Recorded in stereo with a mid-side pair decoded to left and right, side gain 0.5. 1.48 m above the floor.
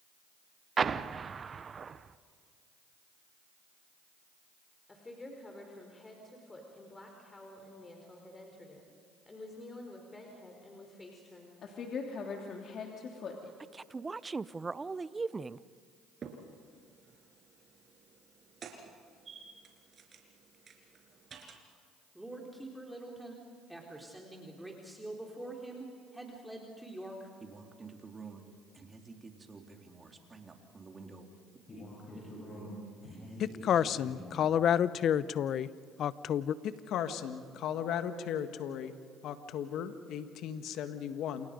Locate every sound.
0.8 s an explosion: 35° right, 0.8 m
4.9 s a woman speaking: 20° left, 4.5 m
11.6 s a woman speaking: 55° left, 3 m
13.6 s a woman speaking: 25° right, 0.7 m
16.2 s a crack: 45° right, 4 m
22.1 s a man speaking: 5° right, 4 m
27.4 s a man speaking: 25° right, 3.5 m
31.7 s a man speaking: 35° left, 9.5 m
33.4 s a woman speaking: 55° left, 0.8 m
36.6 s a woman speaking: 70° left, 1.5 m